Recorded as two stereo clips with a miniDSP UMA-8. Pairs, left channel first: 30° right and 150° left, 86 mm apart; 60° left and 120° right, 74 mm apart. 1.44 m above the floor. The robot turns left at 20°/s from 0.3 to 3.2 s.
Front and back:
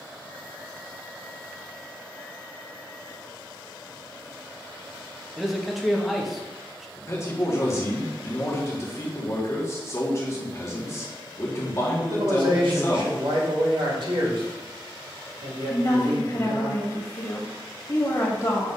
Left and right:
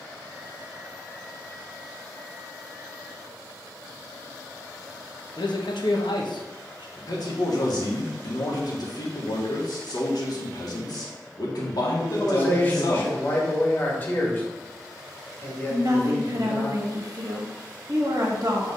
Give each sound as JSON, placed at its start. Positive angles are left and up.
{"t": 5.4, "sound": "a man speaking", "azimuth_deg": 60, "distance_m": 1.0}
{"t": 7.0, "sound": "a man speaking", "azimuth_deg": 30, "distance_m": 1.7}
{"t": 12.1, "sound": "a man speaking", "azimuth_deg": 125, "distance_m": 2.0}
{"t": 15.7, "sound": "a woman speaking", "azimuth_deg": -80, "distance_m": 1.5}